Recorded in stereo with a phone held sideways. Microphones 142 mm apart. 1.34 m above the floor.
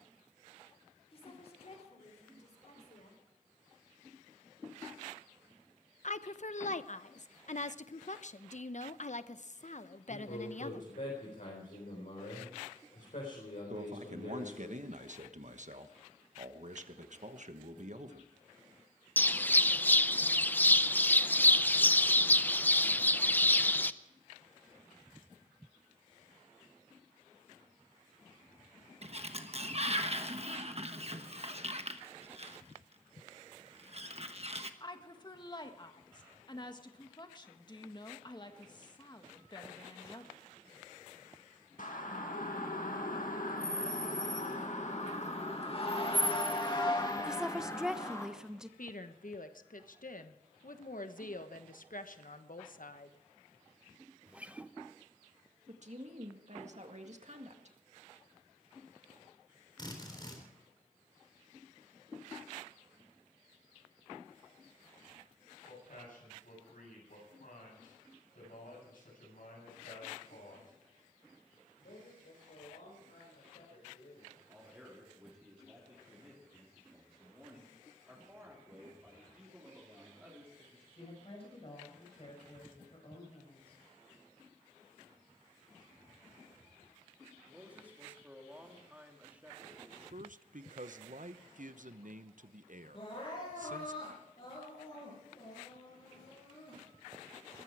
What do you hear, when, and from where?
1.1 s a woman speaking: 45° left (ahead or behind), 3.5 m; by 3.2 s 60° left (ahead or behind), 4.5 m
6.0 s a woman speaking: 55° left (ahead or behind), 0.7 m
10.1 s a man speaking: 65° left (ahead or behind), 4.5 m
13.7 s a man speaking: 60° right (ahead or behind), 1.2 m
19.2 s a bird: 15° left (ahead or behind), 0.5 m
29.0 s a sliding door: 45° right (ahead or behind), 1.1 m
34.8 s a woman speaking: 30° left (ahead or behind), 1.7 m
41.8 s a siren: 65° left (ahead or behind), 2.5 m; by 48.3 s 20° left (ahead or behind), 3.5 m
47.3 s a woman speaking: 5° right (ahead or behind), 0.9 m
48.8 s a woman speaking: 70° left (ahead or behind), 1.2 m
54.3 s a guitar: 10° right (ahead or behind), 0.7 m
55.7 s a woman speaking: 55° right (ahead or behind), 1.9 m
59.8 s a drill: 30° left (ahead or behind), 4 m
65.7 s a man speaking: 75° left (ahead or behind), 9.5 m
71.8 s a man speaking: 90° left, 5.5 m
74.5 s a man speaking: 15° right (ahead or behind), 4 m
80.9 s a woman speaking: 40° left (ahead or behind), 7 m
87.5 s a man speaking: 10° right (ahead or behind), 2.5 m
90.1 s a man speaking: 65° right (ahead or behind), 0.7 m
92.9 s crying: 40° left (ahead or behind), 10 m